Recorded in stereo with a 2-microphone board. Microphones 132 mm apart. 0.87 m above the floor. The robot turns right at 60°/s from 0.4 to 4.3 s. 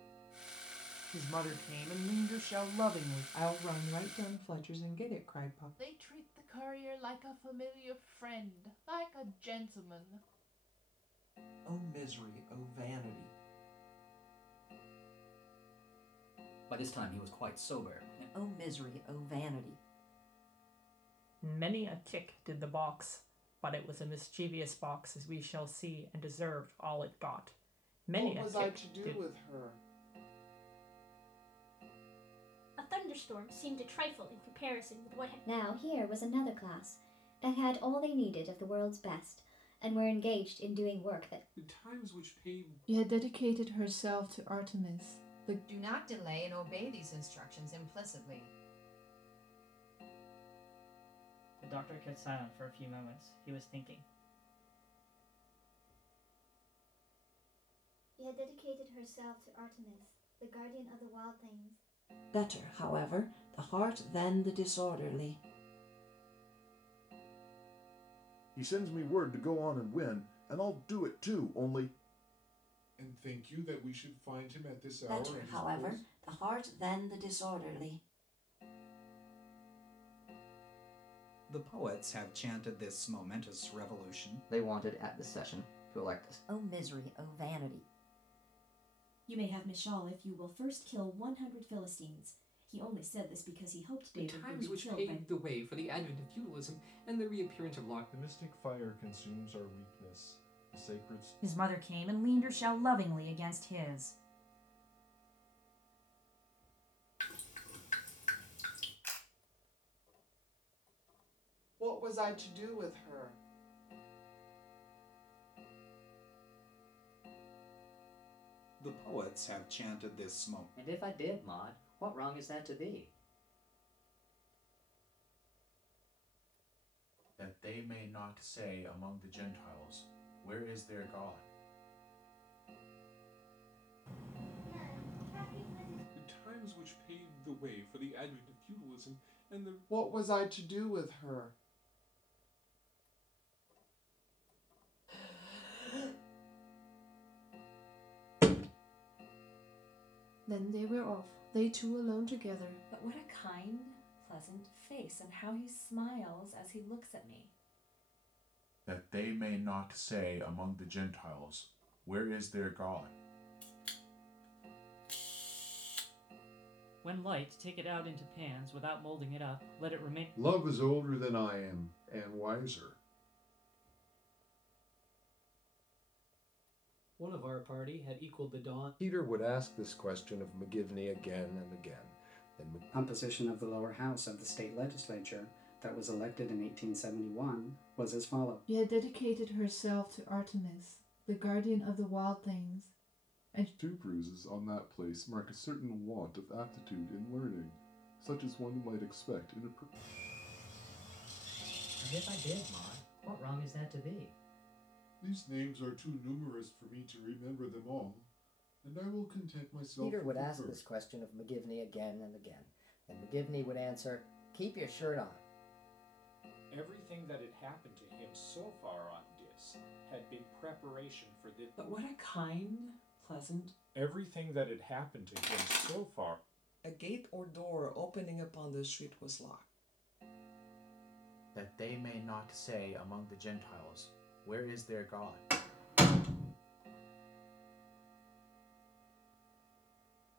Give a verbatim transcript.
His mother came and leaned her shell lovingly. "I'll run right down Fletcher's and get it," cried Puck. "They treat the courier like a familiar friend, like a gentleman." Oh misery, oh vanity. By this time he was quite sober. And oh misery, oh vanity. Many a kick did the box, but it was a mischievous box, as we shall see, and deserved all it got. Many what was I to do did... with her? A thunderstorm seemed a trifle in comparison with what had... Now here was another class that had all they needed of the world's best, and were engaged in doing work that... The times which paid... She had dedicated herself to Artemis. The... Do not delay and obey these instructions implicitly. The doctor kept silent for a few moments. He was thinking. She had dedicated herself to Artemis, the guardian of the wild things. Better, however, the heart than the disorderly. He sends me word to go on and win, and I'll do it too, only... And think you that we should find him at this hour? Better, however, place? The heart than the disorderly. The poets have chanted this momentous revolution. They wanted at this session to elect us. Oh misery, oh vanity. You may have Michal if you will first kill one hundred Philistines. He only said this because he hoped David would be killed. The times which paved by... the way for the advent of feudalism and the reappearance of law. The mystic fire consumes our weakness. The sacred... His mother came and leaned her shell lovingly against his. What was I to do with her? The poets have chanted this smoke. And if I did, Maud, what wrong is that to thee? That they may not say among the Gentiles, where is their God? The times which paved the way for the advent of feudalism and the... What was I to do with her? Then they were off, they two alone together. But what a kind, pleasant face, and how he smiles as he looks at me. That they may not say among the Gentiles, where is their God? When light, take it out into pans without molding it up. Let it remain... Love is older than I am, and wiser. One of our party had equaled the dawn. Peter would ask this question of McGivney again and again. Then Mc... Composition of the lower house of the state legislature that was elected in eighteen seventy-one was as follows. She had dedicated herself to Artemis, the guardian of the wild things. And two bruises on that place mark a certain want of aptitude in learning, such as one might expect in a... Per- and if I did, Maud, what wrong is that to thee? These names are too numerous for me to remember them all, and I will content myself Peter would ask this question of McGivney again and again, and McGivney would answer, keep your shirt on. Everything that had happened to him so far on Dis had been preparation for this. But what a kind, pleasant... Everything that had happened to him so far... A gate or door opening upon the street was locked. That they may not say among the Gentiles, where is their God?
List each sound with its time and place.
1.1 s a woman speaking: 130° left, 0.6 m; by 3.2 s 105° right, 0.6 m
3.3 s a woman speaking: 30° left, 0.6 m; by 5.7 s 85° left, 0.6 m
5.8 s a woman speaking: 10° right (ahead or behind), 0.7 m
11.7 s a woman speaking: 60° right (ahead or behind), 1.3 m
16.7 s a man speaking: 55° left (ahead or behind), 0.8 m
18.3 s a woman speaking: centre (ahead or behind), 0.8 m
21.4 s a woman speaking: 20° right (ahead or behind), 0.6 m
28.1 s a woman speaking: 50° right (ahead or behind), 1.1 m
32.8 s a woman speaking: 20° right (ahead or behind), 1.1 m
35.5 s a woman speaking: 40° left (ahead or behind), 0.9 m
41.6 s a man speaking: 25° left (ahead or behind), 1.7 m
42.9 s a woman speaking: 40° right (ahead or behind), 0.6 m
45.7 s a woman speaking: 25° right (ahead or behind), 1.3 m
51.6 s a man speaking: 25° right (ahead or behind), 0.8 m
58.2 s a woman speaking: 60° right (ahead or behind), 1.1 m
62.3 s a woman speaking: 45° left (ahead or behind), 0.6 m
68.6 s a man speaking: 25° left (ahead or behind), 0.5 m
73.0 s a man speaking: 55° right (ahead or behind), 1.3 m
75.1 s a woman speaking: 45° right (ahead or behind), 1.4 m
81.5 s a man speaking: centre (ahead or behind), 0.6 m
84.5 s a man speaking: 25° left (ahead or behind), 0.8 m
86.5 s a woman speaking: 25° right (ahead or behind), 0.6 m
89.3 s a woman speaking: 45° right (ahead or behind), 1.8 m
94.2 s a man speaking: 5° left (ahead or behind), 0.9 m
98.1 s a man speaking: 20° left (ahead or behind), 0.7 m
101.4 s a woman speaking: 20° right (ahead or behind), 0.7 m
107.2 s dripping: 65° left (ahead or behind), 1.0 m
109.0 s a camera shutter: 15° left (ahead or behind), 0.7 m
111.8 s a woman speaking: 45° right (ahead or behind), 1.4 m
118.8 s a man speaking: 45° left (ahead or behind), 0.7 m
120.8 s a man speaking: 25° left (ahead or behind), 1.2 m
127.4 s a man speaking: 15° left (ahead or behind), 1.5 m
134.1 s a child speaking: 15° right (ahead or behind), 0.6 m
136.2 s a man speaking: 55° right (ahead or behind), 0.8 m
139.9 s a woman speaking: 35° left (ahead or behind), 0.7 m
145.1 s breathing: 30° left (ahead or behind), 1.5 m
148.4 s a thud: 20° right (ahead or behind), 0.5 m
150.5 s a woman speaking: 25° right (ahead or behind), 0.8 m
152.9 s a woman speaking: 75° left (ahead or behind), 1.0 m
158.9 s a man speaking: 20° right (ahead or behind), 0.7 m
163.6 s a camera shutter: 10° left (ahead or behind), 0.7 m
167.0 s a man speaking: 50° right (ahead or behind), 0.6 m
170.4 s a man speaking: 20° right (ahead or behind), 0.8 m
177.2 s a man speaking: 35° right (ahead or behind), 0.8 m
179.0 s a man speaking: 5° left (ahead or behind), 0.5 m
182.9 s a man speaking: 20° left (ahead or behind), 1.0 m
188.7 s a woman speaking: 45° left (ahead or behind), 1.3 m
193.8 s a man speaking: 30° left (ahead or behind), 0.6 m
199.9 s a bird: 65° left (ahead or behind), 0.9 m
202.0 s a man speaking: 5° right (ahead or behind), 1.1 m
205.2 s a man speaking: 30° left (ahead or behind), 1.6 m
210.0 s a man speaking: 25° left (ahead or behind), 0.7 m
216.7 s a man speaking: 40° right (ahead or behind), 1.1 m
221.8 s a woman speaking: 40° left (ahead or behind), 1.0 m
223.9 s a man speaking: 35° right (ahead or behind), 0.8 m
225.3 s a pop: 65° left (ahead or behind), 0.7 m
226.8 s a woman speaking: 55° left (ahead or behind), 0.7 m
231.6 s a man speaking: 25° left (ahead or behind), 0.6 m
235.5 s a door slam: 15° right (ahead or behind), 0.9 m